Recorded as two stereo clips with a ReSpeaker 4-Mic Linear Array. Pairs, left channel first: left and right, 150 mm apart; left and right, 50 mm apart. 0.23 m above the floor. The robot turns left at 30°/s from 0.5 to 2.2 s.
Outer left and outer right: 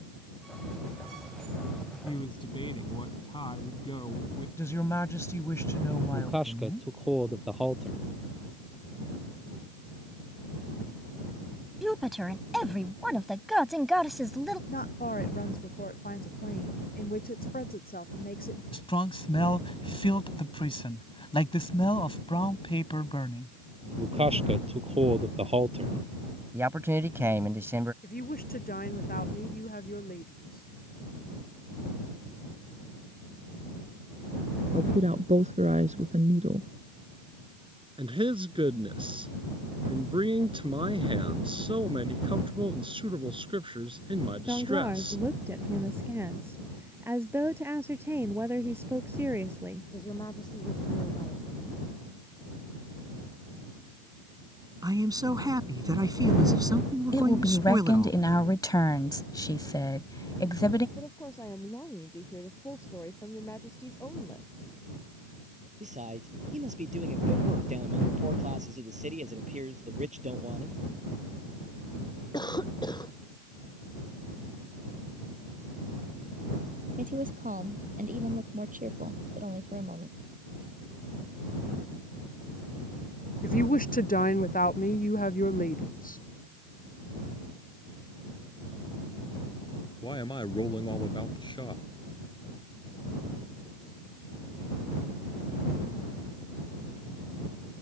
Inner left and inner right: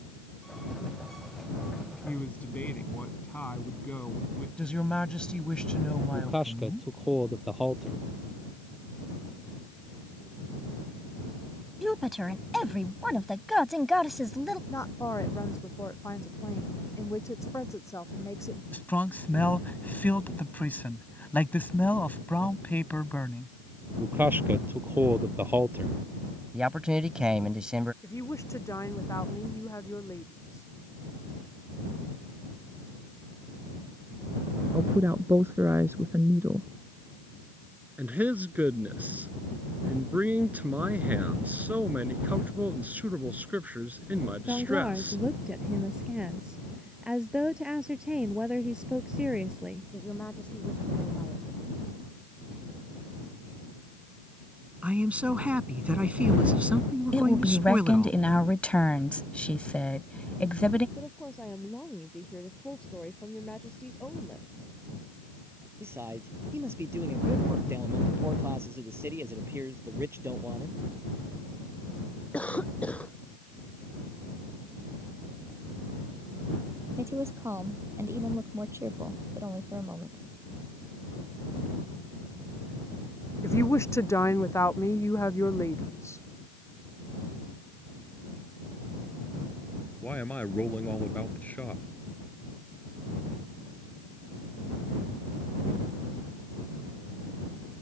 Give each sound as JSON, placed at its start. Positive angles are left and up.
{"t": 2.0, "sound": "a man speaking", "side_deg": 40}
{"t": 4.6, "sound": "a woman speaking", "side_deg": 20}
{"t": 6.1, "sound": "a man speaking", "side_deg": 0}
{"t": 11.8, "sound": "a woman speaking", "side_deg": 0}
{"t": 14.7, "sound": "a woman speaking", "side_deg": 85}
{"t": 18.7, "sound": "a man speaking", "side_deg": 35}
{"t": 24.0, "sound": "a man speaking", "side_deg": -45}
{"t": 26.5, "sound": "a man speaking", "side_deg": -15}
{"t": 28.0, "sound": "a woman speaking", "side_deg": 85}
{"t": 34.7, "sound": "a woman speaking", "side_deg": -55}
{"t": 38.0, "sound": "a man speaking", "side_deg": -35}
{"t": 44.5, "sound": "a woman speaking", "side_deg": -15}
{"t": 49.9, "sound": "a woman speaking", "side_deg": 25}
{"t": 54.8, "sound": "a man speaking", "side_deg": -25}
{"t": 57.1, "sound": "a woman speaking", "side_deg": 25}
{"t": 61.0, "sound": "a woman speaking", "side_deg": 20}
{"t": 65.8, "sound": "a man speaking", "side_deg": -55}
{"t": 72.3, "sound": "a cough", "side_deg": 30}
{"t": 77.0, "sound": "a woman speaking", "side_deg": -65}
{"t": 83.4, "sound": "a woman speaking", "side_deg": 70}
{"t": 90.0, "sound": "a man speaking", "side_deg": 30}